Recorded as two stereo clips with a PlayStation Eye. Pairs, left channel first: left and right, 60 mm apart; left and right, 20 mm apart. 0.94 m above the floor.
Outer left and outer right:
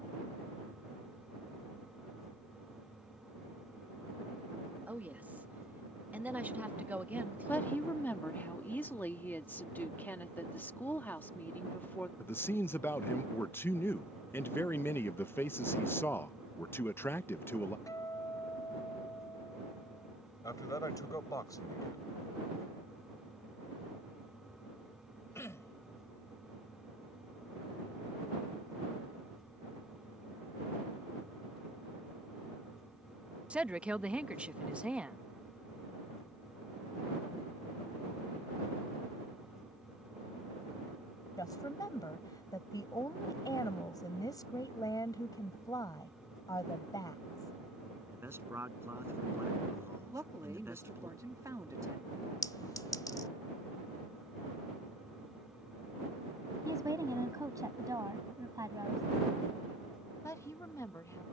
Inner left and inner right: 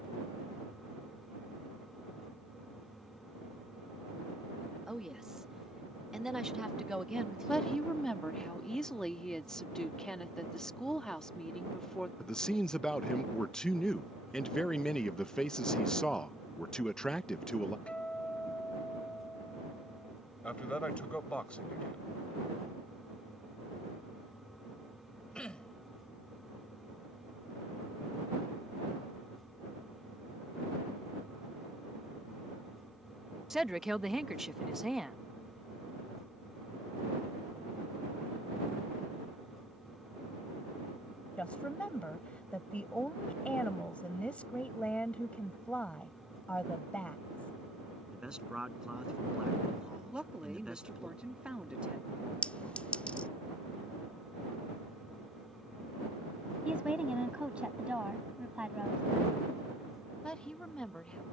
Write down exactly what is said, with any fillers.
Oh, yes. And then I should have to go again with But you. he remembered how easily he had subdued Kenneth at the schoolhouse meeting before. The scenes about him were too new, and very many of the faces he saw were too attractive to allow. After that, I took up boxing again. Cedric held the handkerchief in his hand. Just remember that the only animals in this great land who can fly are the bats. The best broadcloth from Blackpool. Luckily, Mister Barton found a tadpole. He is waiting in a coach at the door, replied Rose. But he remembered how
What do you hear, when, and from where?
4.9 s a woman speaking: 25° right (ahead or behind)
7.5 s a woman speaking: 30° left (ahead or behind)
12.2 s a man speaking: 35° left (ahead or behind)
17.9 s a guitar: 65° left (ahead or behind)
20.4 s a man speaking: 65° left (ahead or behind)
25.4 s throat clearing: 50° left (ahead or behind)
33.5 s a woman speaking: 20° right (ahead or behind)
41.4 s a woman speaking: 80° left
48.1 s a man speaking: 40° right (ahead or behind)
50.1 s a woman speaking: 60° right (ahead or behind)
52.4 s a clink: 80° left
56.6 s a woman speaking: 65° right (ahead or behind)
60.2 s a woman speaking: 50° left (ahead or behind)